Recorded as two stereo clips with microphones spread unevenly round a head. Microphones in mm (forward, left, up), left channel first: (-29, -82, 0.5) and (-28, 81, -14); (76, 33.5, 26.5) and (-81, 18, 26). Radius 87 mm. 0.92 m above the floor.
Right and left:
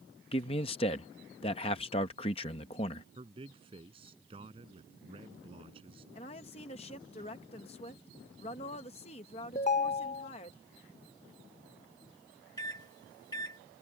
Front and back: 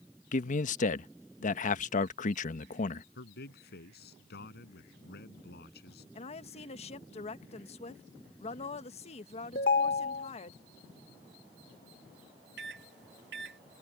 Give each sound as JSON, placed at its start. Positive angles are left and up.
{"t": 0.3, "sound": "a man speaking", "azimuth_deg": -30}
{"t": 3.1, "sound": "a man speaking", "azimuth_deg": 25}
{"t": 6.2, "sound": "a woman speaking", "azimuth_deg": -35}
{"t": 9.6, "sound": "a ringtone", "azimuth_deg": -40}
{"t": 12.6, "sound": "a microwave", "azimuth_deg": -160}